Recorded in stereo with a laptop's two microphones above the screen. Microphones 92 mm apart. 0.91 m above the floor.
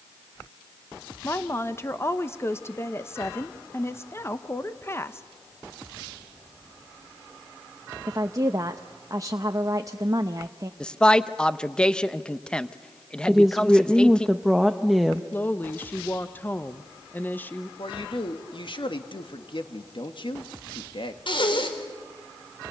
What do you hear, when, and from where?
1.2 s a woman speaking: 30° left (ahead or behind), 0.9 m
8.1 s a woman speaking: 35° right (ahead or behind), 0.8 m
10.8 s a man speaking: 10° left (ahead or behind), 0.7 m
13.3 s a woman speaking: centre (ahead or behind), 0.6 m
15.3 s a woman speaking: 20° left (ahead or behind), 0.8 m
17.8 s a man speaking: 60° left (ahead or behind), 1.6 m
21.3 s breathing: 60° left (ahead or behind), 3.5 m